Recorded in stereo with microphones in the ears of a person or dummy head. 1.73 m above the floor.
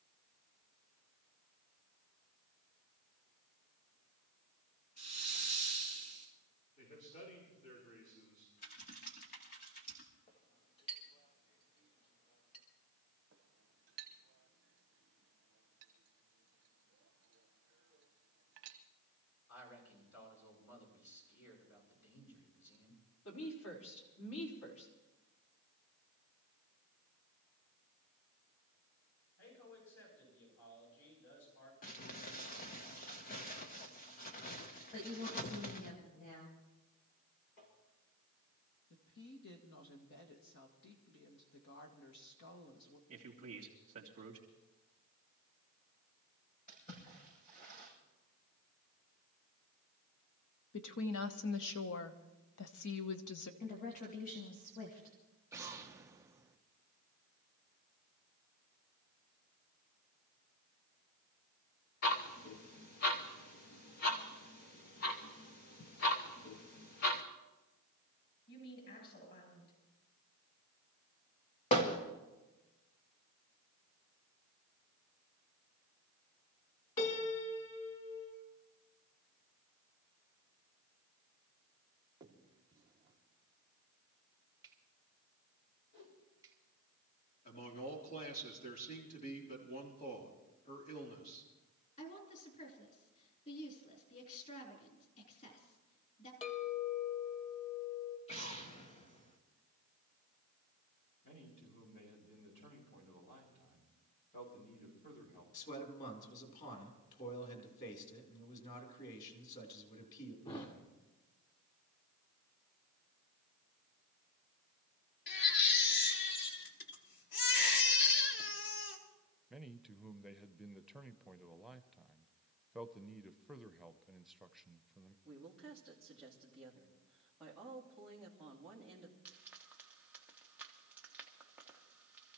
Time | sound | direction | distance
5.0 | a hiss | 50° left (ahead or behind) | 5.5 m
6.8 | a man speaking | 35° left (ahead or behind) | 4.5 m
8.6 | typing on a keyboard | 45° left (ahead or behind) | 2 m
10.3 | a clink | 25° left (ahead or behind) | 1.4 m
13.3 | a clink | 55° right (ahead or behind) | 1.1 m
19.5 | a man speaking | 85° left | 6 m
23.2 | a woman speaking | 80° left | 3.5 m
29.4 | a man speaking | 75° left (ahead or behind) | 10 m
31.8 | crumpling | 40° left (ahead or behind) | 0.9 m
34.9 | a woman speaking | 40° left (ahead or behind) | 9 m
37.6 | tapping | 50° left (ahead or behind) | 5 m
38.9 | a woman speaking | 65° left (ahead or behind) | 1.7 m
43.1 | a man speaking | 45° right (ahead or behind) | 2.5 m
46.7 | a splash | 40° left (ahead or behind) | 7 m
50.7 | a woman speaking | 70° left (ahead or behind) | 0.9 m
53.6 | a woman speaking | 45° left (ahead or behind) | 1.4 m
55.5 | an explosion | 15° right (ahead or behind) | 0.7 m
62.0 | ticking | 50° left (ahead or behind) | 1.0 m
68.5 | a woman speaking | 55° left (ahead or behind) | 9.5 m
71.7 | hammering | 35° left (ahead or behind) | 1.5 m
77.0 | a piano | 40° left (ahead or behind) | 3 m
82.2 | a finger snap | 20° right (ahead or behind) | 1.3 m
85.9 | a whoosh | 55° left (ahead or behind) | 5 m
87.5 | a man speaking | 35° left (ahead or behind) | 3 m
92.0 | a woman speaking | 40° left (ahead or behind) | 3.5 m
96.4 | a clink | 30° left (ahead or behind) | 1.3 m
98.3 | an explosion | 35° left (ahead or behind) | 1.2 m
101.2 | a man speaking | 45° left (ahead or behind) | 5.5 m
105.5 | a man speaking | 45° left (ahead or behind) | 3.5 m
110.5 | a thud | 30° left (ahead or behind) | 2 m
115.3 | a baby crying | 60° left (ahead or behind) | 1.7 m
119.5 | a man speaking | centre (ahead or behind) | 0.6 m
125.2 | a woman speaking | centre (ahead or behind) | 2.5 m
129.2 | frying | 10° right (ahead or behind) | 1.1 m